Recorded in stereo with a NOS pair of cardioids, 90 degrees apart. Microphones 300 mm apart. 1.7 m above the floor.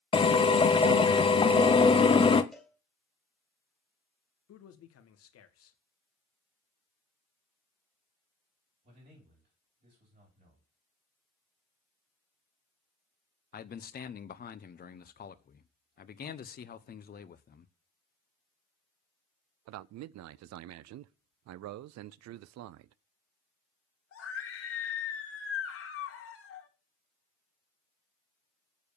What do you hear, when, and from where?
0.1 s a drill: 20° left, 0.8 m
2.5 s a cowbell: straight ahead, 1.8 m
4.5 s a man speaking: 60° left, 1.5 m
8.8 s a man speaking: 35° right, 5 m
13.5 s a man speaking: 35° left, 0.8 m
19.7 s a man speaking: 70° right, 0.5 m
24.1 s a scream: 50° left, 2.5 m